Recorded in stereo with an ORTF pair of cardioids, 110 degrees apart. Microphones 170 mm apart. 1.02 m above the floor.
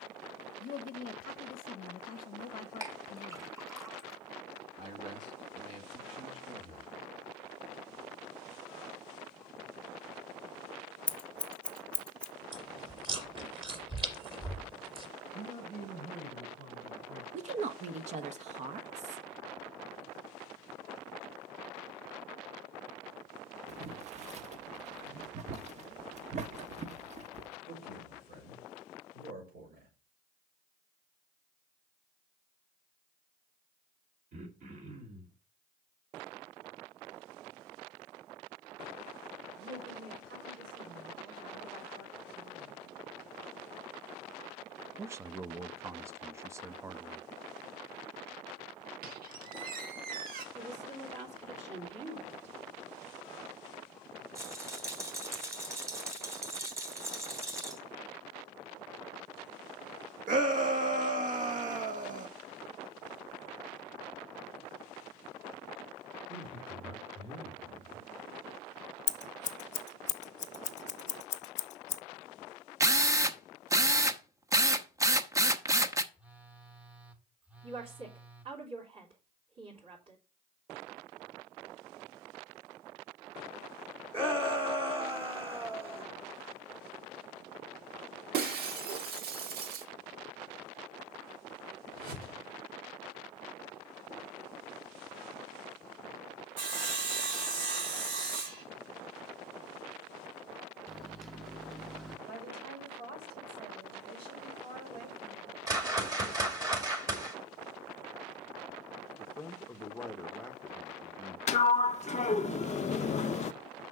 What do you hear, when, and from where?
0.6 s a woman speaking: 55° left, 0.7 m
2.8 s a clink: 20° right, 1.8 m
4.8 s a man speaking: 50° right, 1.7 m
11.1 s scissors: 5° left, 0.6 m
12.5 s chewing: 30° right, 3.5 m
15.3 s a man speaking: 70° right, 5 m
17.3 s a woman speaking: 45° right, 0.9 m
23.7 s boiling: 40° right, 1.0 m
27.7 s a man speaking: 70° right, 4.5 m
34.3 s throat clearing: 50° right, 2 m
39.6 s a woman speaking: 70° right, 5 m
45.0 s a man speaking: 15° right, 0.6 m
49.0 s a squeak: 60° right, 1.2 m
50.5 s a woman speaking: 40° right, 3.5 m
54.4 s a rattle: 15° right, 3 m
60.3 s a shout: 50° right, 1.5 m
66.3 s a man speaking: 35° right, 2.5 m
69.1 s scissors: 45° left, 0.6 m
72.8 s a drill: 20° right, 0.9 m
76.1 s a phone buzzing: 10° right, 1.2 m
77.6 s a woman speaking: 35° right, 3.5 m
84.1 s a shout: 30° right, 2.5 m
88.3 s breaking glass: 70° right, 1.2 m
91.9 s a whoosh: 70° right, 4.5 m
96.6 s sawing: 60° right, 3.5 m
100.9 s a microwave: straight ahead, 0.7 m
102.3 s a woman speaking: 70° right, 4.5 m
105.7 s a whoosh: 20° right, 2.5 m
109.2 s a man speaking: 10° left, 0.8 m
111.5 s a sliding door: 45° left, 0.5 m